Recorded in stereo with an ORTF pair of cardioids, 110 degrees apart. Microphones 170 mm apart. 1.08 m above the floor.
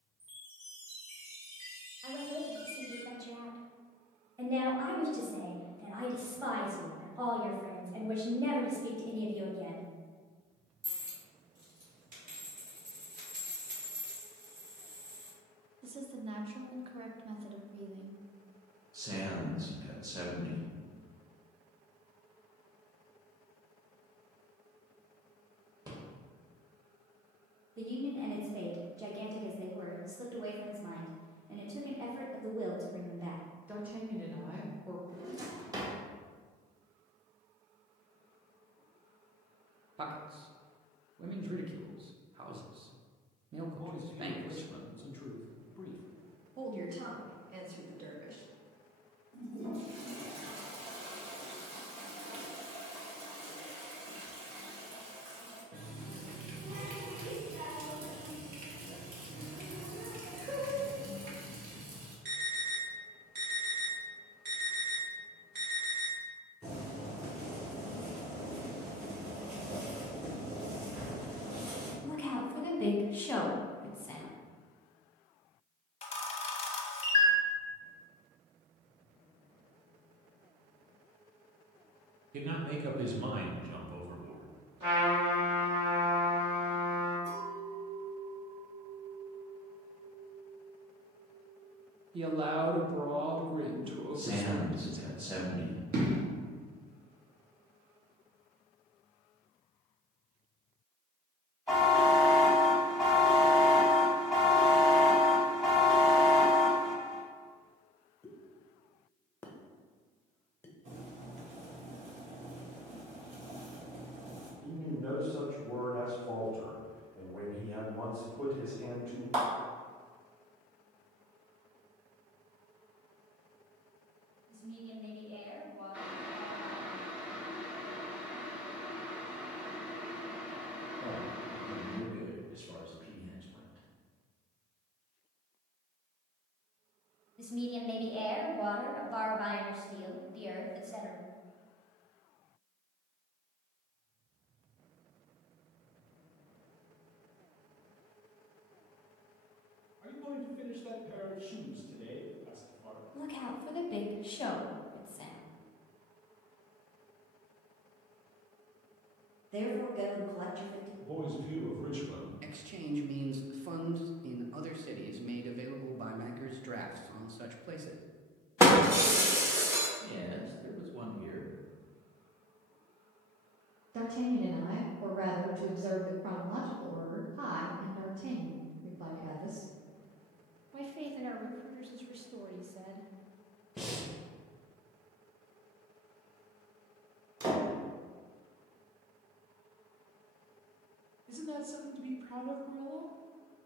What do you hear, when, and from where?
0.2 s a chime: 30° right, 1.6 m
2.0 s a woman speaking: 20° right, 1.1 m
4.4 s a woman speaking: 20° right, 1.5 m
10.8 s a dropped coin: 50° right, 1.7 m
15.8 s a woman speaking: 35° right, 0.5 m
18.9 s a man speaking: 20° right, 1.1 m
25.9 s a rattle: 25° right, 1.3 m
27.8 s a woman speaking: 20° right, 0.6 m
33.7 s a woman speaking: 10° right, 0.7 m
35.1 s a drawer: 20° right, 0.7 m
40.0 s a man speaking: 30° right, 0.6 m
43.7 s a man speaking: 10° left, 0.8 m
46.6 s a woman speaking: 60° right, 1.0 m
49.3 s a toilet flushing: 35° right, 1.2 m
55.7 s a running tap: 55° right, 0.9 m
62.2 s an alarm: 55° right, 1.7 m
66.6 s boiling: 15° right, 1.9 m
72.0 s a woman speaking: 15° left, 0.8 m
76.0 s a camera shutter: 40° left, 0.6 m
82.3 s a man speaking: 55° right, 0.6 m
84.8 s a trumpet: 35° right, 2.0 m
87.3 s a clink: 35° right, 1.4 m
92.1 s a woman speaking: 30° right, 0.6 m
94.1 s a man speaking: 10° right, 1.0 m
95.9 s an explosion: 65° right, 0.9 m
101.7 s a buzzer: straight ahead, 1.0 m
108.2 s a pop: 15° left, 0.5 m
110.8 s boiling: 40° right, 1.0 m
114.6 s a man speaking: 25° right, 1.8 m
119.3 s a clap: 50° right, 1.5 m
124.5 s a woman speaking: 15° right, 1.8 m
125.9 s boiling: 5° right, 0.6 m
131.0 s a man speaking: 10° right, 1.5 m
137.4 s a woman speaking: 5° right, 1.0 m
150.0 s a man speaking: 10° right, 1.4 m
153.1 s a woman speaking: 30° left, 0.6 m
159.5 s a woman speaking: 45° right, 0.7 m
161.0 s a man speaking: 35° right, 1.3 m
162.4 s a man speaking: 50° right, 0.5 m
168.6 s breaking glass: 15° right, 0.6 m
170.0 s a man speaking: 40° right, 0.7 m
173.9 s a woman speaking: 55° right, 0.6 m
180.7 s a woman speaking: 35° right, 0.6 m
183.8 s breathing: straight ahead, 0.6 m
187.4 s a door slam: 25° right, 0.8 m
191.3 s a woman speaking: 35° right, 0.6 m